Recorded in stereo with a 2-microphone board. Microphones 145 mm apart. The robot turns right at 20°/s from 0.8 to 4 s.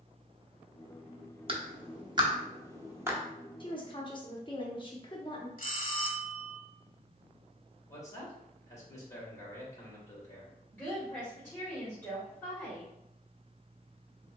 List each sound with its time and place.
1.5 s a clap: 35° right (ahead or behind), 0.7 m; by 3.2 s 15° right (ahead or behind), 0.7 m
3.6 s a woman speaking: 30° left (ahead or behind), 0.7 m
5.6 s a bell: 60° left (ahead or behind), 0.9 m
7.9 s a man speaking: 20° left (ahead or behind), 1.8 m
10.7 s a woman speaking: 10° left (ahead or behind), 1.9 m